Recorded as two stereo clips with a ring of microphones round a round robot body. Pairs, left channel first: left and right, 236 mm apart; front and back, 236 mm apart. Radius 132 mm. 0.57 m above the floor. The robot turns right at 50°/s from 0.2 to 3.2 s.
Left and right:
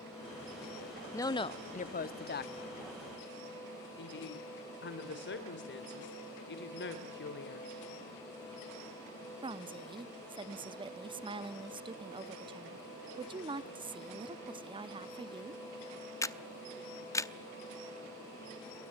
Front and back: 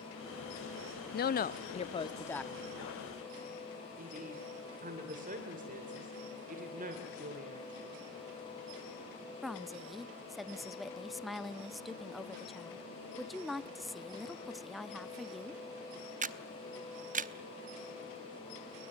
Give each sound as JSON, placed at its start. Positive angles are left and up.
{"t": 1.1, "sound": "a woman speaking", "azimuth_deg": 15, "distance_m": 0.8}
{"t": 4.0, "sound": "a woman speaking", "azimuth_deg": 125, "distance_m": 2.5}
{"t": 9.4, "sound": "a woman speaking", "azimuth_deg": -90, "distance_m": 0.9}
{"t": 16.2, "sound": "a camera shutter", "azimuth_deg": 160, "distance_m": 0.9}